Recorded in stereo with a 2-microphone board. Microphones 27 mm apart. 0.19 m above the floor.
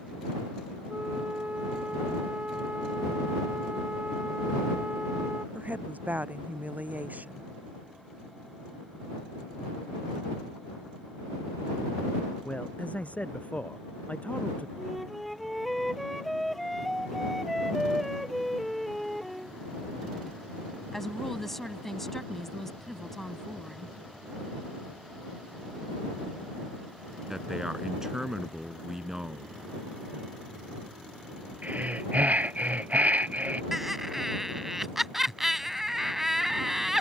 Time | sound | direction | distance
0.9 | a flute | 80° right | ?
5.5 | a woman speaking | 85° right | ?
12.4 | a man speaking | 60° left (ahead or behind) | ?
14.8 | a flute | 5° left (ahead or behind) | ?
20.9 | a woman speaking | 10° left (ahead or behind) | ?
27.3 | a man speaking | 20° right (ahead or behind) | ?
31.6 | breathing | 80° right | ?
33.7 | laughter | 10° right (ahead or behind) | ?